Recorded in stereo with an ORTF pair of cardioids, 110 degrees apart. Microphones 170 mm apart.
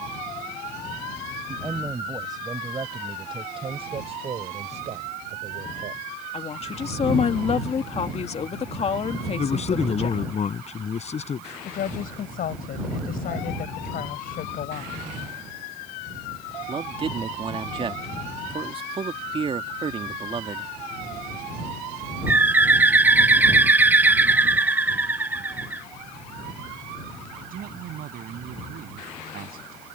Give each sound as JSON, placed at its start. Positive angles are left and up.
{"t": 1.5, "sound": "a man speaking", "azimuth_deg": -20}
{"t": 6.3, "sound": "a woman speaking", "azimuth_deg": 40}
{"t": 9.4, "sound": "a man speaking", "azimuth_deg": 40}
{"t": 11.7, "sound": "a woman speaking", "azimuth_deg": 55}
{"t": 16.7, "sound": "a man speaking", "azimuth_deg": -30}
{"t": 22.3, "sound": "a bird", "azimuth_deg": -10}
{"t": 27.5, "sound": "a man speaking", "azimuth_deg": -60}